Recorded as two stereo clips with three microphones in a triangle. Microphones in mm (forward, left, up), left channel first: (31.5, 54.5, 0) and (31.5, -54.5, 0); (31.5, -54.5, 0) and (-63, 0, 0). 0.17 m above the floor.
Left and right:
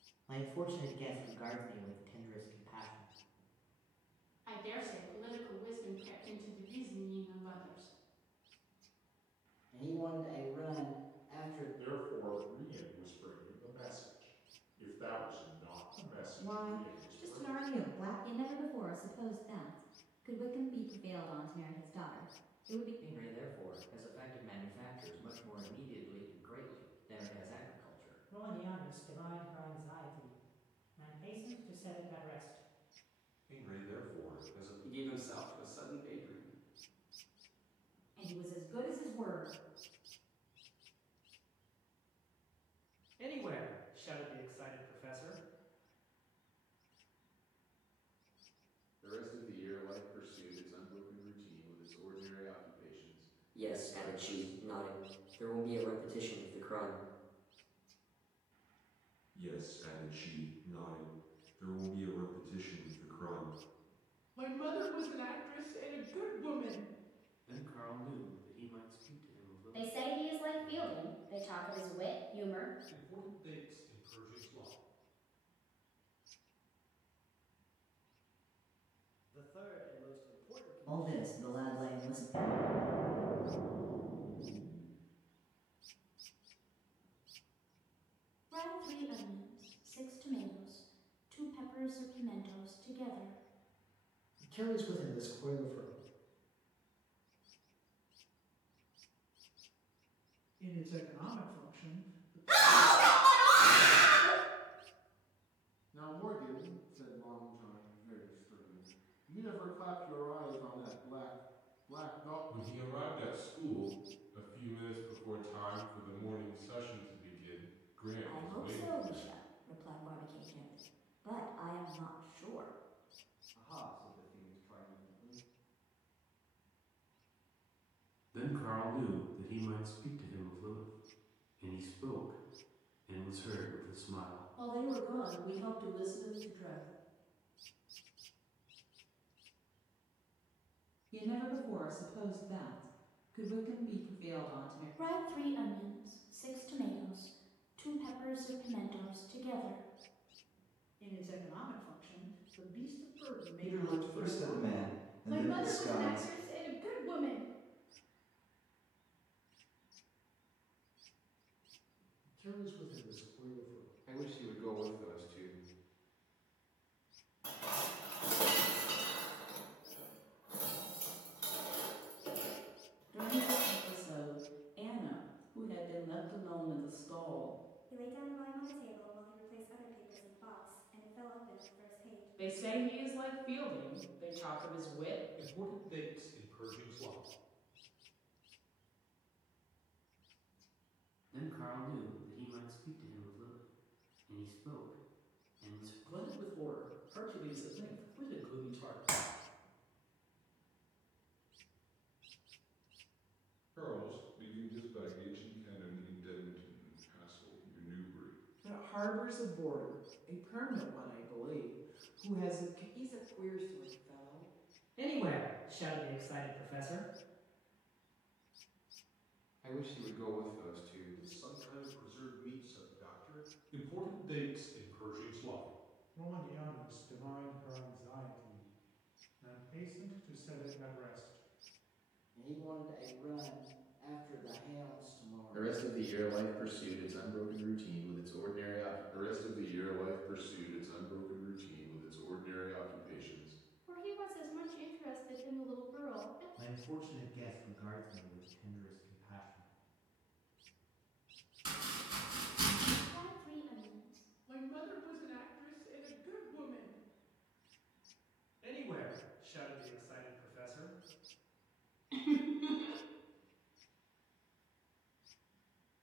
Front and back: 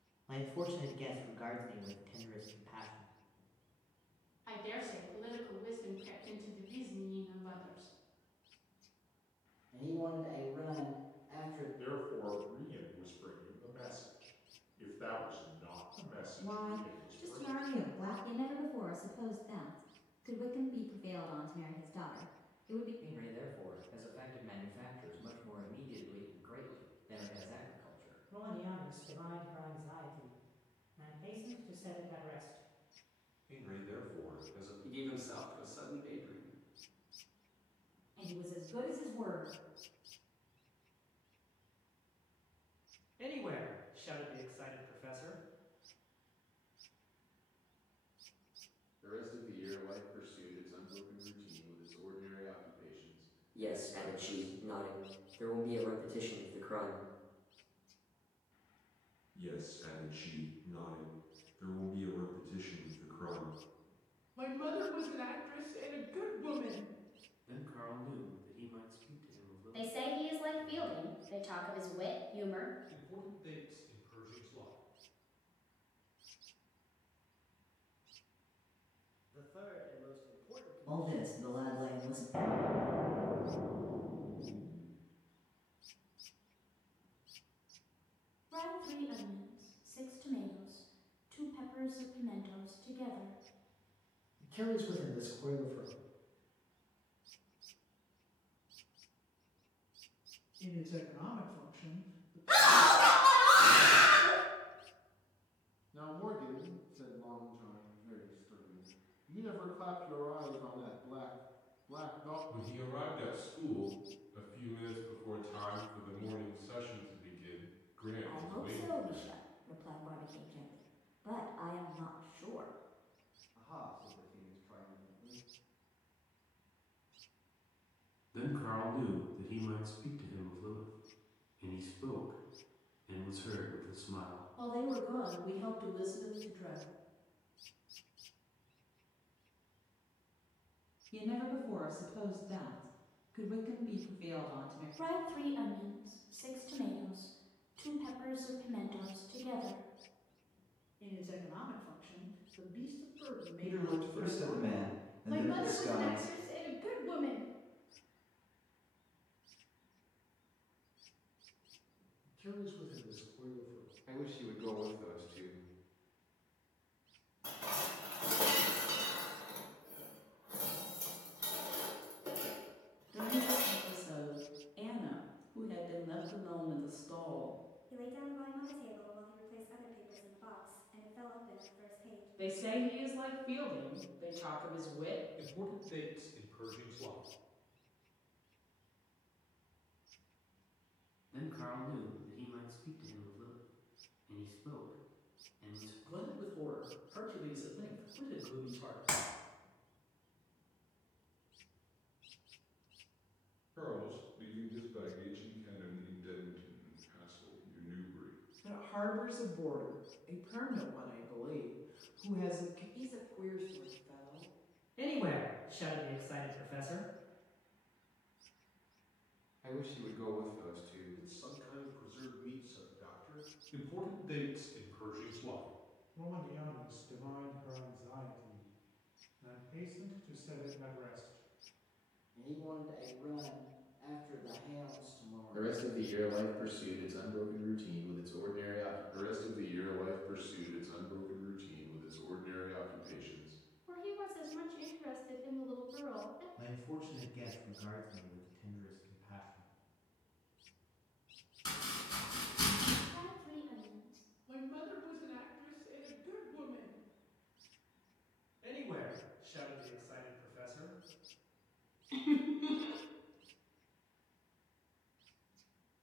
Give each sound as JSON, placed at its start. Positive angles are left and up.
{"t": 0.3, "sound": "a man speaking", "azimuth_deg": 80, "distance_m": 1.0}
{"t": 4.5, "sound": "a woman speaking", "azimuth_deg": -50, "distance_m": 1.8}
{"t": 9.7, "sound": "a man speaking", "azimuth_deg": 165, "distance_m": 1.1}
{"t": 11.8, "sound": "a man speaking", "azimuth_deg": -110, "distance_m": 1.4}
{"t": 16.4, "sound": "a woman speaking", "azimuth_deg": -10, "distance_m": 1.1}
{"t": 18.2, "sound": "a woman speaking", "azimuth_deg": -45, "distance_m": 1.1}
{"t": 23.0, "sound": "a man speaking", "azimuth_deg": 160, "distance_m": 1.0}
{"t": 28.3, "sound": "a man speaking", "azimuth_deg": 145, "distance_m": 1.4}
{"t": 33.5, "sound": "a man speaking", "azimuth_deg": -130, "distance_m": 1.6}
{"t": 34.8, "sound": "a man speaking", "azimuth_deg": -140, "distance_m": 1.7}
{"t": 38.2, "sound": "a woman speaking", "azimuth_deg": 180, "distance_m": 1.9}
{"t": 43.2, "sound": "a man speaking", "azimuth_deg": -150, "distance_m": 1.1}
{"t": 49.0, "sound": "a man speaking", "azimuth_deg": -175, "distance_m": 1.7}
{"t": 53.5, "sound": "a man speaking", "azimuth_deg": -165, "distance_m": 1.2}
{"t": 59.4, "sound": "a man speaking", "azimuth_deg": 25, "distance_m": 1.6}
{"t": 64.4, "sound": "a woman speaking", "azimuth_deg": 110, "distance_m": 1.1}
{"t": 67.5, "sound": "a man speaking", "azimuth_deg": 160, "distance_m": 1.2}
{"t": 69.7, "sound": "a woman speaking", "azimuth_deg": 60, "distance_m": 1.0}
{"t": 72.9, "sound": "a man speaking", "azimuth_deg": -45, "distance_m": 1.6}
{"t": 79.3, "sound": "a man speaking", "azimuth_deg": 95, "distance_m": 1.1}
{"t": 80.9, "sound": "a man speaking", "azimuth_deg": 170, "distance_m": 1.9}
{"t": 82.3, "sound": "an explosion", "azimuth_deg": 60, "distance_m": 0.7}
{"t": 88.5, "sound": "a woman speaking", "azimuth_deg": 10, "distance_m": 1.2}
{"t": 94.4, "sound": "a man speaking", "azimuth_deg": 165, "distance_m": 1.0}
{"t": 100.6, "sound": "a man speaking", "azimuth_deg": -30, "distance_m": 1.4}
{"t": 102.5, "sound": "a scream", "azimuth_deg": 40, "distance_m": 1.4}
{"t": 105.9, "sound": "a man speaking", "azimuth_deg": 75, "distance_m": 1.3}
{"t": 112.5, "sound": "a man speaking", "azimuth_deg": -70, "distance_m": 1.8}
{"t": 118.2, "sound": "a woman speaking", "azimuth_deg": -165, "distance_m": 1.0}
{"t": 123.5, "sound": "a man speaking", "azimuth_deg": 85, "distance_m": 1.6}
{"t": 128.3, "sound": "a man speaking", "azimuth_deg": -50, "distance_m": 1.3}
{"t": 134.6, "sound": "a woman speaking", "azimuth_deg": -70, "distance_m": 1.6}
{"t": 141.1, "sound": "a woman speaking", "azimuth_deg": -140, "distance_m": 1.9}
{"t": 145.0, "sound": "a woman speaking", "azimuth_deg": 115, "distance_m": 1.0}
{"t": 151.0, "sound": "a man speaking", "azimuth_deg": 25, "distance_m": 1.1}
{"t": 153.6, "sound": "a man speaking", "azimuth_deg": 100, "distance_m": 1.2}
{"t": 155.3, "sound": "a woman speaking", "azimuth_deg": -125, "distance_m": 1.0}
{"t": 162.2, "sound": "a man speaking", "azimuth_deg": -105, "distance_m": 1.2}
{"t": 164.1, "sound": "a man speaking", "azimuth_deg": -160, "distance_m": 1.4}
{"t": 167.4, "sound": "dishes clattering", "azimuth_deg": 125, "distance_m": 0.9}
{"t": 173.1, "sound": "a woman speaking", "azimuth_deg": -125, "distance_m": 1.2}
{"t": 177.9, "sound": "a woman speaking", "azimuth_deg": 45, "distance_m": 1.3}
{"t": 182.4, "sound": "a woman speaking", "azimuth_deg": 170, "distance_m": 1.4}
{"t": 185.4, "sound": "a man speaking", "azimuth_deg": -40, "distance_m": 1.5}
{"t": 191.3, "sound": "a man speaking", "azimuth_deg": -95, "distance_m": 1.5}
{"t": 196.0, "sound": "a man speaking", "azimuth_deg": -155, "distance_m": 1.9}
{"t": 199.1, "sound": "a clap", "azimuth_deg": 40, "distance_m": 0.9}
{"t": 203.8, "sound": "a man speaking", "azimuth_deg": -155, "distance_m": 1.9}
{"t": 208.6, "sound": "a woman speaking", "azimuth_deg": -80, "distance_m": 1.0}
{"t": 212.9, "sound": "a woman speaking", "azimuth_deg": 0, "distance_m": 1.4}
{"t": 215.0, "sound": "a man speaking", "azimuth_deg": -75, "distance_m": 1.1}
{"t": 219.6, "sound": "a man speaking", "azimuth_deg": 150, "distance_m": 1.1}
{"t": 221.2, "sound": "a man speaking", "azimuth_deg": 25, "distance_m": 1.4}
{"t": 223.7, "sound": "a man speaking", "azimuth_deg": -80, "distance_m": 1.4}
{"t": 226.2, "sound": "a man speaking", "azimuth_deg": 170, "distance_m": 2.0}
{"t": 232.3, "sound": "a man speaking", "azimuth_deg": -45, "distance_m": 1.3}
{"t": 235.5, "sound": "a man speaking", "azimuth_deg": 170, "distance_m": 1.8}
{"t": 239.1, "sound": "a man speaking", "azimuth_deg": -160, "distance_m": 1.8}
{"t": 243.9, "sound": "a woman speaking", "azimuth_deg": 80, "distance_m": 1.1}
{"t": 246.6, "sound": "a man speaking", "azimuth_deg": -60, "distance_m": 1.9}
{"t": 251.7, "sound": "chopping", "azimuth_deg": -65, "distance_m": 0.9}
{"t": 253.1, "sound": "a woman speaking", "azimuth_deg": 150, "distance_m": 1.9}
{"t": 254.5, "sound": "a woman speaking", "azimuth_deg": 155, "distance_m": 1.9}
{"t": 258.6, "sound": "a man speaking", "azimuth_deg": -175, "distance_m": 2.0}
{"t": 262.1, "sound": "laughter", "azimuth_deg": -55, "distance_m": 1.0}